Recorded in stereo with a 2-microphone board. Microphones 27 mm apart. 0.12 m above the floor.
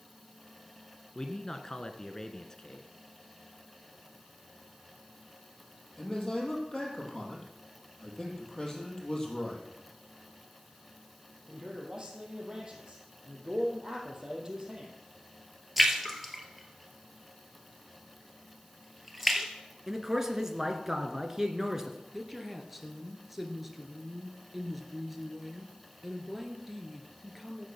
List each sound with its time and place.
1.1 s a man speaking: 20° left (ahead or behind), 1.1 m
6.0 s a man speaking: 15° left (ahead or behind), 4 m
11.5 s a man speaking: 25° right (ahead or behind), 3.5 m
15.8 s a splash: centre (ahead or behind), 2.0 m
19.9 s a man speaking: 15° right (ahead or behind), 1.7 m
22.1 s a woman speaking: 5° right (ahead or behind), 2 m